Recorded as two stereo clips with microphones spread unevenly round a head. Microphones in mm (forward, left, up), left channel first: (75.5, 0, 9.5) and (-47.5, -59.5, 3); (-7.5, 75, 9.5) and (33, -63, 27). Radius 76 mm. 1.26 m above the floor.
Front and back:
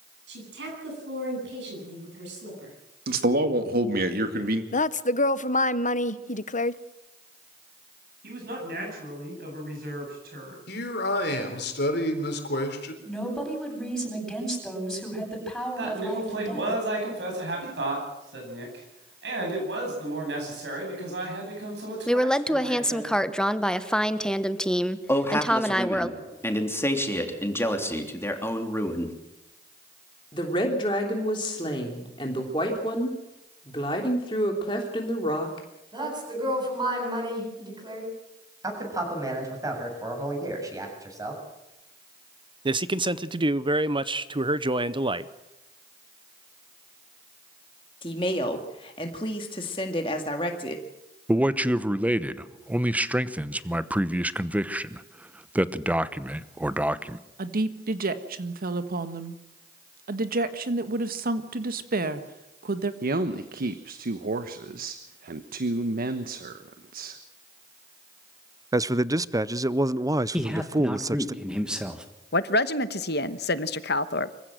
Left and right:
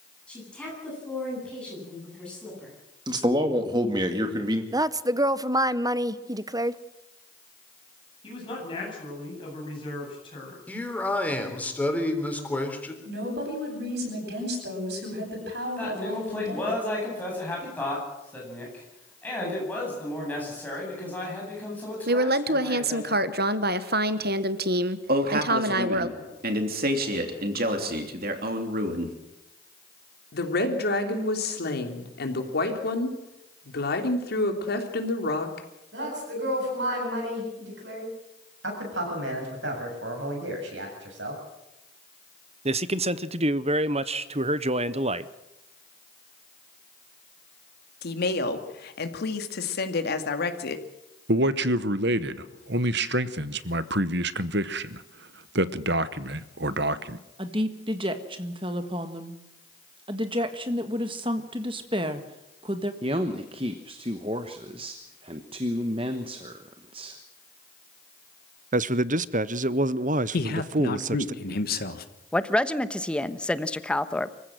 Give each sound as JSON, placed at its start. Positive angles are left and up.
{"t": 0.3, "sound": "a woman speaking", "azimuth_deg": -170, "distance_m": 9.5}
{"t": 3.1, "sound": "a man speaking", "azimuth_deg": -140, "distance_m": 2.5}
{"t": 4.7, "sound": "a woman speaking", "azimuth_deg": -5, "distance_m": 0.8}
{"t": 8.2, "sound": "a man speaking", "azimuth_deg": 165, "distance_m": 8.5}
{"t": 10.7, "sound": "a man speaking", "azimuth_deg": 25, "distance_m": 3.5}
{"t": 13.1, "sound": "a woman speaking", "azimuth_deg": -60, "distance_m": 9.5}
{"t": 15.8, "sound": "a man speaking", "azimuth_deg": -175, "distance_m": 9.5}
{"t": 22.1, "sound": "a woman speaking", "azimuth_deg": -60, "distance_m": 1.2}
{"t": 25.1, "sound": "a man speaking", "azimuth_deg": -50, "distance_m": 3.0}
{"t": 30.3, "sound": "a woman speaking", "azimuth_deg": 90, "distance_m": 3.5}
{"t": 35.9, "sound": "a woman speaking", "azimuth_deg": -95, "distance_m": 9.0}
{"t": 38.6, "sound": "a man speaking", "azimuth_deg": -85, "distance_m": 7.5}
{"t": 42.6, "sound": "a man speaking", "azimuth_deg": -115, "distance_m": 0.8}
{"t": 48.0, "sound": "a woman speaking", "azimuth_deg": 90, "distance_m": 2.0}
{"t": 51.3, "sound": "a man speaking", "azimuth_deg": -75, "distance_m": 1.0}
{"t": 57.4, "sound": "a woman speaking", "azimuth_deg": -135, "distance_m": 1.7}
{"t": 63.0, "sound": "a man speaking", "azimuth_deg": -135, "distance_m": 1.1}
{"t": 68.7, "sound": "a man speaking", "azimuth_deg": -95, "distance_m": 0.5}
{"t": 70.3, "sound": "a man speaking", "azimuth_deg": 120, "distance_m": 1.6}
{"t": 72.3, "sound": "a woman speaking", "azimuth_deg": 20, "distance_m": 1.1}